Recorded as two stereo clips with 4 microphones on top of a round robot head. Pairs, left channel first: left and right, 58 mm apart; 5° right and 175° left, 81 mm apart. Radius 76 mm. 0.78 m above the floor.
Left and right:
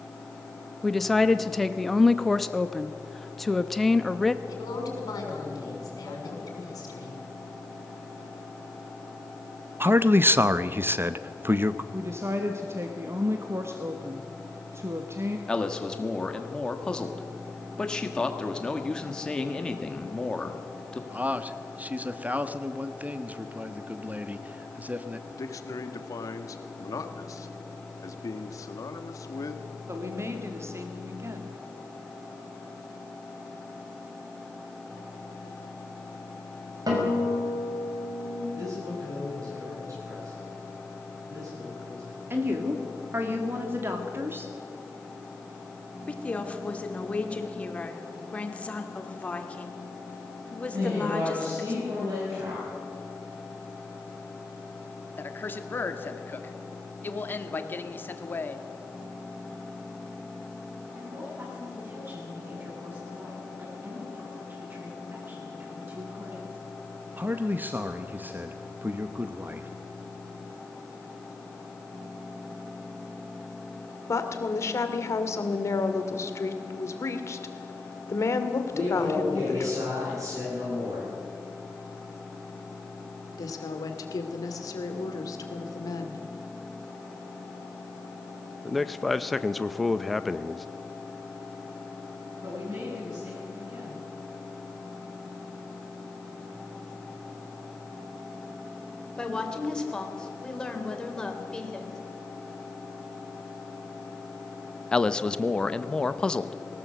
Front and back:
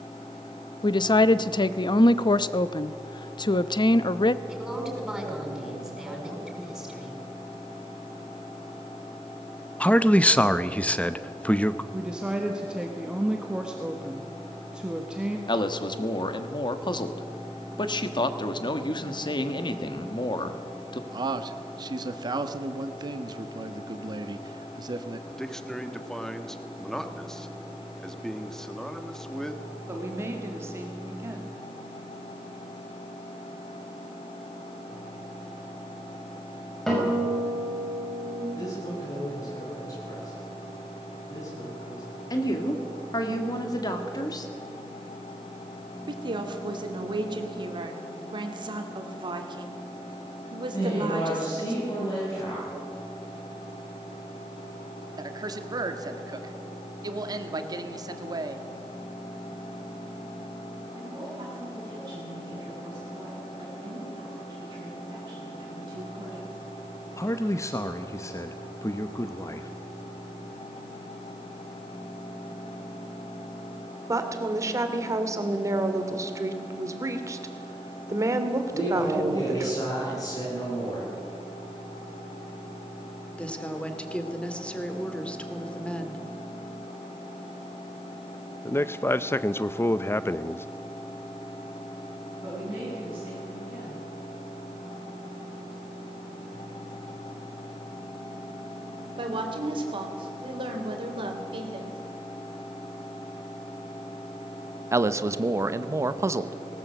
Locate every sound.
0.8 s a woman speaking: 5° left, 0.7 m
4.5 s a woman speaking: 90° left, 6.5 m
9.8 s a man speaking: 70° right, 0.8 m
11.9 s a woman speaking: 105° right, 1.4 m
15.5 s a man speaking: 15° left, 1.5 m
21.1 s a man speaking: 150° right, 1.2 m
25.3 s a man speaking: 80° left, 1.6 m
29.9 s a woman speaking: 125° right, 2.5 m
36.9 s a guitar: 90° right, 6 m
38.5 s a man speaking: 55° right, 8 m
42.3 s a woman speaking: 40° right, 2.5 m
46.1 s a woman speaking: 155° left, 2.5 m
50.7 s a woman speaking: 55° right, 6 m
55.2 s a man speaking: 140° left, 1.9 m
61.0 s a woman speaking: 130° right, 8.5 m
67.2 s a man speaking: 45° right, 0.8 m
74.1 s a woman speaking: 125° left, 2 m
78.7 s a man speaking: 55° right, 9.5 m
83.4 s a woman speaking: 75° left, 2 m
88.7 s a man speaking: straight ahead, 0.5 m
92.4 s a woman speaking: 110° right, 9.5 m
99.2 s a woman speaking: 165° left, 3 m
104.9 s a man speaking: 155° left, 0.9 m